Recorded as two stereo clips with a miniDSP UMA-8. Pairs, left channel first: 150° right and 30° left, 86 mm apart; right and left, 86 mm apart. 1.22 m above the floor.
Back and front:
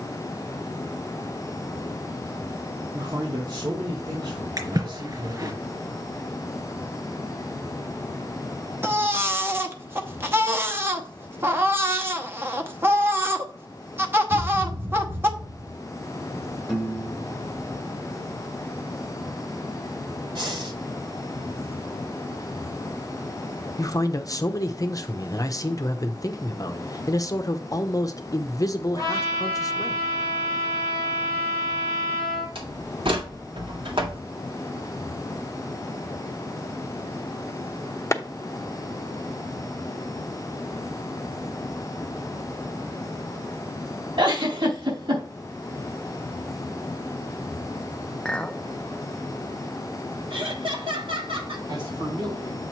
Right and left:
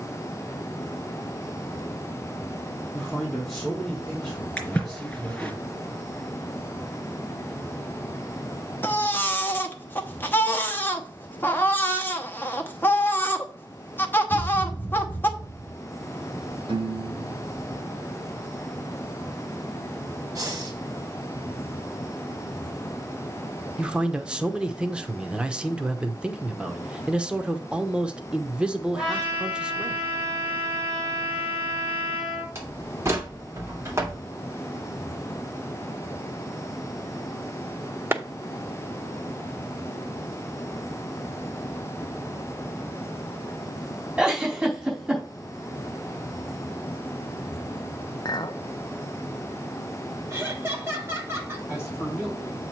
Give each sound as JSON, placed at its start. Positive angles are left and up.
{"t": 2.9, "sound": "a man speaking", "azimuth_deg": -5, "distance_m": 1.5}
{"t": 4.6, "sound": "a splash", "azimuth_deg": -10, "distance_m": 3.5}
{"t": 8.8, "sound": "a baby crying", "azimuth_deg": -30, "distance_m": 0.9}
{"t": 14.3, "sound": "a thud", "azimuth_deg": 10, "distance_m": 3.5}
{"t": 16.7, "sound": "a piano", "azimuth_deg": 120, "distance_m": 1.2}
{"t": 20.4, "sound": "breathing", "azimuth_deg": 45, "distance_m": 2.5}
{"t": 23.8, "sound": "a man speaking", "azimuth_deg": 170, "distance_m": 0.8}
{"t": 28.9, "sound": "a trumpet", "azimuth_deg": 5, "distance_m": 5.0}
{"t": 32.5, "sound": "a door slam", "azimuth_deg": 30, "distance_m": 2.5}
{"t": 38.1, "sound": "a clap", "azimuth_deg": 155, "distance_m": 0.7}
{"t": 44.2, "sound": "a giggle", "azimuth_deg": 15, "distance_m": 4.0}
{"t": 48.2, "sound": "a clink", "azimuth_deg": -75, "distance_m": 0.6}
{"t": 50.3, "sound": "laughter", "azimuth_deg": 30, "distance_m": 2.5}
{"t": 51.7, "sound": "a man speaking", "azimuth_deg": 15, "distance_m": 6.0}